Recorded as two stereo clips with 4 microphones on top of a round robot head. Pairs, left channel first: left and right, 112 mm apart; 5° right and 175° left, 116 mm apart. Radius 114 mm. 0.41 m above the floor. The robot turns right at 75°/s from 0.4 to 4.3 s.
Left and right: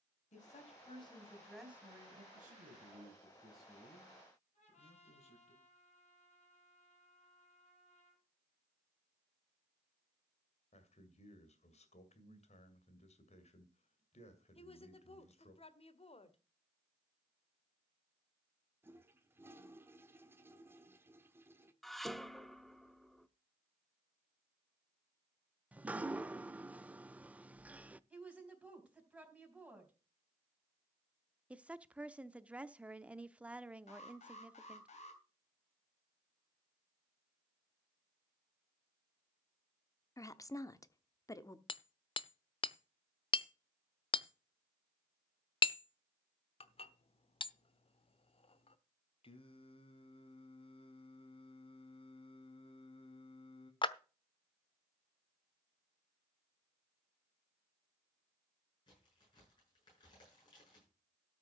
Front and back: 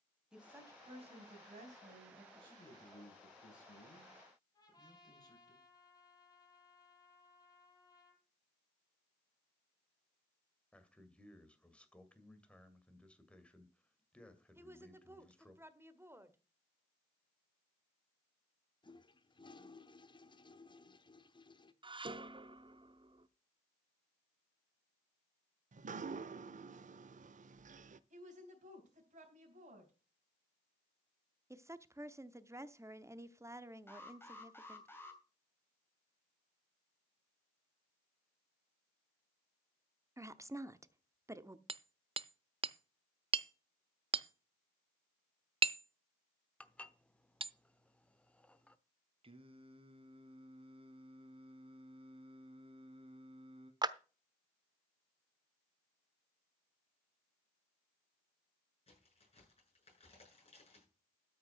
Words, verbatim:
If such persons address her, I strongly believe that this way, that you know, things are different. After years of skulking retirement and dissipation, death had He was in the relieved him of boat his that trouble. brought me aboard. He was in the boat that brought me aboard. If such persons address her in any flattering or insignificant Perhaps not, but it will. Do.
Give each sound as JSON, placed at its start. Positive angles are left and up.
{"t": 0.3, "sound": "a woman speaking", "azimuth_deg": 90, "distance_m": 4.0}
{"t": 2.3, "sound": "a man speaking", "azimuth_deg": -95, "distance_m": 6.0}
{"t": 4.5, "sound": "a trumpet", "azimuth_deg": 55, "distance_m": 9.0}
{"t": 10.7, "sound": "a man speaking", "azimuth_deg": 75, "distance_m": 2.5}
{"t": 14.6, "sound": "a woman speaking", "azimuth_deg": 110, "distance_m": 1.8}
{"t": 18.8, "sound": "a toilet flushing", "azimuth_deg": -30, "distance_m": 1.1}
{"t": 21.8, "sound": "dishes clattering", "azimuth_deg": 175, "distance_m": 0.8}
{"t": 25.7, "sound": "dripping", "azimuth_deg": -170, "distance_m": 0.5}
{"t": 28.1, "sound": "a woman speaking", "azimuth_deg": -170, "distance_m": 3.5}
{"t": 31.5, "sound": "a woman speaking", "azimuth_deg": -155, "distance_m": 0.8}
{"t": 33.9, "sound": "an alarm", "azimuth_deg": 65, "distance_m": 3.0}
{"t": 40.2, "sound": "a woman speaking", "azimuth_deg": 130, "distance_m": 0.9}
{"t": 41.7, "sound": "hammering", "azimuth_deg": 135, "distance_m": 0.6}
{"t": 46.6, "sound": "dishes clattering", "azimuth_deg": 75, "distance_m": 1.0}
{"t": 49.2, "sound": "singing", "azimuth_deg": 130, "distance_m": 1.6}
{"t": 53.8, "sound": "a clap", "azimuth_deg": 125, "distance_m": 1.0}
{"t": 58.9, "sound": "a crack", "azimuth_deg": 30, "distance_m": 7.5}